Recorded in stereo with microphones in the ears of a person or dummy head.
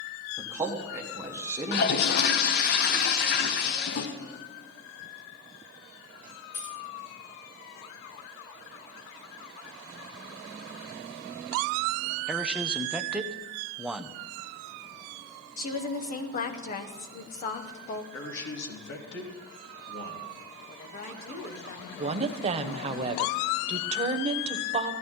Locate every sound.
0.4 s a man speaking: 15° right (ahead or behind), 1.8 m
1.7 s a toilet flushing: 60° left (ahead or behind), 1.0 m
6.5 s keys jangling: 75° left (ahead or behind), 3 m
12.3 s a man speaking: 10° right (ahead or behind), 0.7 m
15.6 s a woman speaking: 40° left (ahead or behind), 1.0 m
18.1 s a man speaking: 75° left (ahead or behind), 2.5 m
20.7 s a woman speaking: 45° left (ahead or behind), 1.9 m
22.0 s a woman speaking: 30° right (ahead or behind), 1.0 m